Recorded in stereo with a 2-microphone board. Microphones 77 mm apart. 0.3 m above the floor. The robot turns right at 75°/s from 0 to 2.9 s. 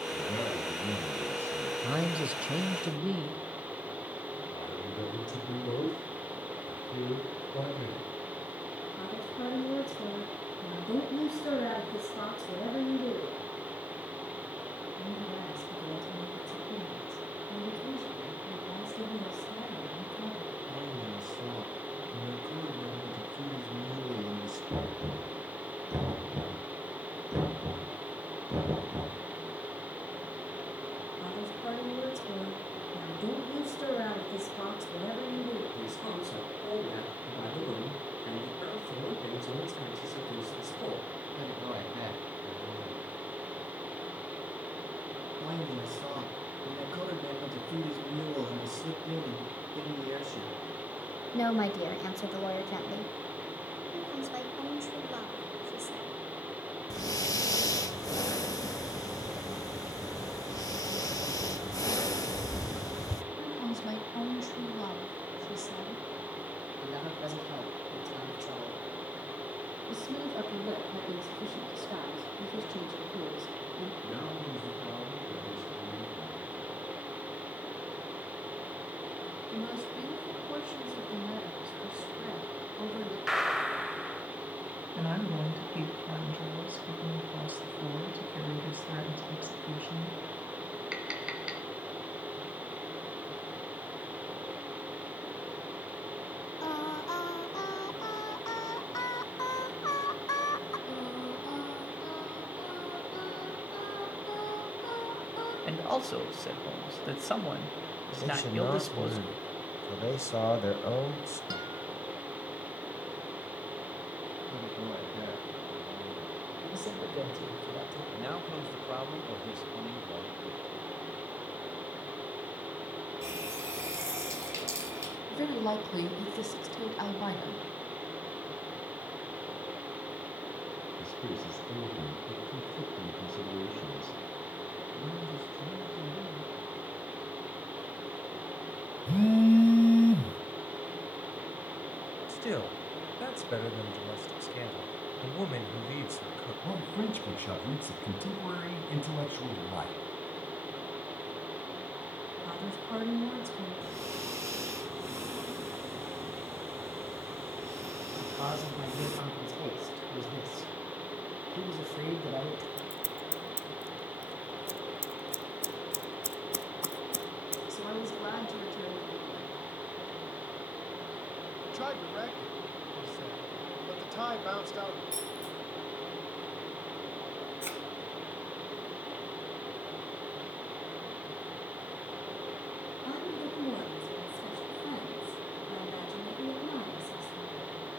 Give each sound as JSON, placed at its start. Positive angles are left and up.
{"t": 0.1, "sound": "a man speaking", "azimuth_deg": 110, "distance_m": 4.5}
{"t": 1.8, "sound": "a man speaking", "side_deg": -15, "distance_m": 0.9}
{"t": 4.5, "sound": "a man speaking", "side_deg": 75, "distance_m": 4.5}
{"t": 9.0, "sound": "a woman speaking", "side_deg": 60, "distance_m": 3.5}
{"t": 15.0, "sound": "a woman speaking", "side_deg": 65, "distance_m": 8.0}
{"t": 20.7, "sound": "a man speaking", "side_deg": -75, "distance_m": 4.0}
{"t": 24.7, "sound": "knocking", "side_deg": -45, "distance_m": 5.5}
{"t": 31.2, "sound": "a woman speaking", "side_deg": 40, "distance_m": 4.5}
{"t": 35.7, "sound": "a man speaking", "side_deg": 50, "distance_m": 6.0}
{"t": 41.4, "sound": "a man speaking", "side_deg": -60, "distance_m": 2.0}
{"t": 45.4, "sound": "a man speaking", "side_deg": -55, "distance_m": 4.0}
{"t": 51.3, "sound": "a woman speaking", "side_deg": 50, "distance_m": 1.4}
{"t": 53.9, "sound": "a woman speaking", "side_deg": -40, "distance_m": 1.8}
{"t": 56.9, "sound": "breathing", "side_deg": 50, "distance_m": 1.1}
{"t": 63.4, "sound": "a woman speaking", "side_deg": 50, "distance_m": 2.5}
{"t": 66.8, "sound": "a man speaking", "side_deg": -60, "distance_m": 4.5}
{"t": 69.9, "sound": "a woman speaking", "side_deg": -65, "distance_m": 9.0}
{"t": 74.0, "sound": "a man speaking", "side_deg": 10, "distance_m": 4.5}
{"t": 79.5, "sound": "a woman speaking", "side_deg": -15, "distance_m": 3.5}
{"t": 83.3, "sound": "a gunshot", "side_deg": -5, "distance_m": 0.9}
{"t": 85.0, "sound": "a woman speaking", "side_deg": -20, "distance_m": 2.5}
{"t": 90.9, "sound": "tapping", "side_deg": -15, "distance_m": 2.0}
{"t": 96.6, "sound": "singing", "side_deg": 55, "distance_m": 0.5}
{"t": 100.9, "sound": "singing", "side_deg": 80, "distance_m": 3.5}
{"t": 105.7, "sound": "a man speaking", "side_deg": 5, "distance_m": 1.2}
{"t": 108.2, "sound": "a man speaking", "side_deg": 35, "distance_m": 1.1}
{"t": 111.5, "sound": "a guitar", "side_deg": -65, "distance_m": 1.8}
{"t": 114.5, "sound": "a man speaking", "side_deg": -75, "distance_m": 6.0}
{"t": 116.6, "sound": "a man speaking", "side_deg": -75, "distance_m": 8.5}
{"t": 118.1, "sound": "a man speaking", "side_deg": -15, "distance_m": 1.0}
{"t": 123.2, "sound": "a running tap", "side_deg": -40, "distance_m": 4.0}
{"t": 125.3, "sound": "a woman speaking", "side_deg": 55, "distance_m": 1.9}
{"t": 131.0, "sound": "a man speaking", "side_deg": 10, "distance_m": 1.7}
{"t": 134.9, "sound": "a man speaking", "side_deg": -35, "distance_m": 2.5}
{"t": 139.1, "sound": "a phone buzzing", "side_deg": 15, "distance_m": 1.0}
{"t": 142.3, "sound": "a man speaking", "side_deg": 35, "distance_m": 1.2}
{"t": 146.6, "sound": "a man speaking", "side_deg": 25, "distance_m": 2.5}
{"t": 152.4, "sound": "a woman speaking", "side_deg": -35, "distance_m": 3.0}
{"t": 153.8, "sound": "breathing", "side_deg": -40, "distance_m": 1.6}
{"t": 158.2, "sound": "a man speaking", "side_deg": -50, "distance_m": 2.5}
{"t": 162.8, "sound": "scissors", "side_deg": -35, "distance_m": 0.6}
{"t": 167.7, "sound": "a woman speaking", "side_deg": 45, "distance_m": 3.5}
{"t": 171.6, "sound": "a man speaking", "side_deg": -5, "distance_m": 1.3}
{"t": 175.1, "sound": "keys jangling", "side_deg": -60, "distance_m": 4.0}
{"t": 177.6, "sound": "a thud", "side_deg": -30, "distance_m": 2.0}
{"t": 183.1, "sound": "a woman speaking", "side_deg": 75, "distance_m": 5.0}